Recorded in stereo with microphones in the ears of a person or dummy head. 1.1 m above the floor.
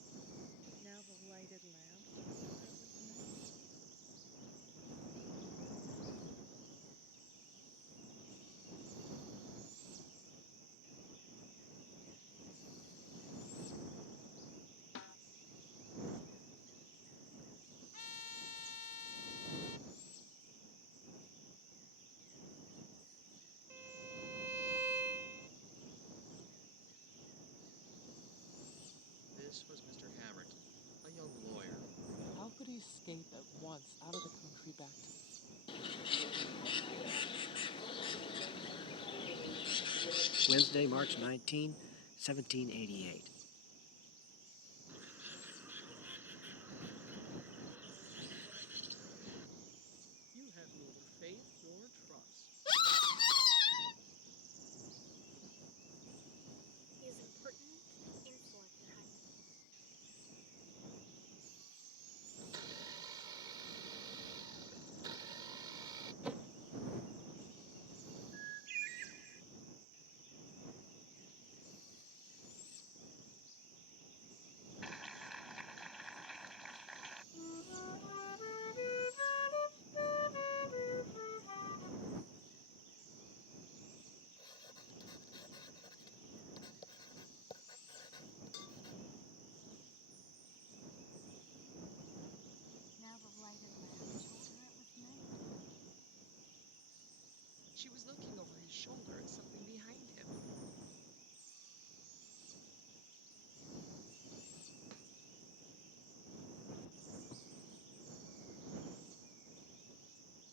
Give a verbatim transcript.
Now the lighted lamp will start with the message. This was Mister Hammerton, a young lawyer. How could he escape at once out of the country back to... Wednesday, March nineteenth, seventeen eighty-eight. You have neither faith nor trust. He is important, insolent, Your Highness. She was looking over his shoulder at something behind him.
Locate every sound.
0.8 s a woman speaking: 10° right (ahead or behind); by 3.5 s 15° right (ahead or behind)
14.9 s a snare drum: 65° left (ahead or behind)
17.9 s a trumpet: 40° left (ahead or behind)
23.7 s a violin: 15° right (ahead or behind)
29.3 s a man speaking: 55° right (ahead or behind)
32.4 s a woman speaking: 20° left (ahead or behind)
34.1 s a cowbell: 30° right (ahead or behind)
35.7 s a bird: 25° left (ahead or behind)
40.5 s a man speaking: 70° left (ahead or behind)
44.9 s a bird: 10° right (ahead or behind)
50.3 s a woman speaking: 55° right (ahead or behind)
52.6 s a scream: 25° left (ahead or behind)
57.0 s a woman speaking: 55° right (ahead or behind)
62.4 s a blender: 20° right (ahead or behind)
66.2 s a whoosh: 10° right (ahead or behind)
68.3 s a bird: 65° right (ahead or behind)
74.8 s a clap: 5° right (ahead or behind)
77.3 s a flute: 30° left (ahead or behind)
84.4 s writing: 25° left (ahead or behind)
88.5 s a cowbell: 80° left
93.0 s a woman speaking: 20° left (ahead or behind)
97.8 s a woman speaking: 45° right (ahead or behind)
104.9 s a snare drum: 70° right (ahead or behind)
107.3 s a thud: 35° left (ahead or behind)